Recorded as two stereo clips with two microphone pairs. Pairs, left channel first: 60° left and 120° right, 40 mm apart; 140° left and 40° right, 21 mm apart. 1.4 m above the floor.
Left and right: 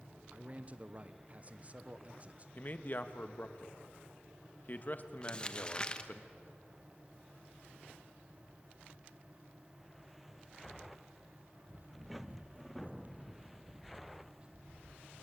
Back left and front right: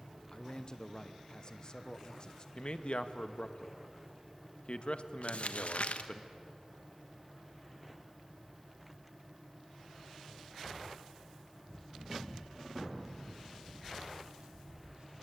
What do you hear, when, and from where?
0.3 s a man speaking: 170° right, 1.0 m
2.5 s a man speaking: 105° left, 1.3 m
5.2 s crumpling: 130° left, 1.1 m
11.7 s footsteps: 140° right, 2 m; by 15.1 s 50° right, 2.5 m